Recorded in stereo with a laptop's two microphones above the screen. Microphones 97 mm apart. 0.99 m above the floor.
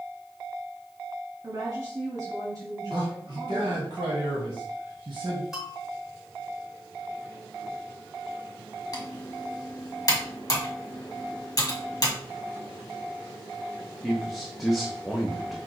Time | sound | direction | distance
1.4 | a woman speaking | 40° right (ahead or behind) | 1.7 m
2.9 | a man speaking | 40° right (ahead or behind) | 1.2 m
5.5 | a bell | 5° right (ahead or behind) | 1.1 m
8.9 | typing on a keyboard | 40° left (ahead or behind) | 1.5 m
14.0 | a man speaking | centre (ahead or behind) | 0.7 m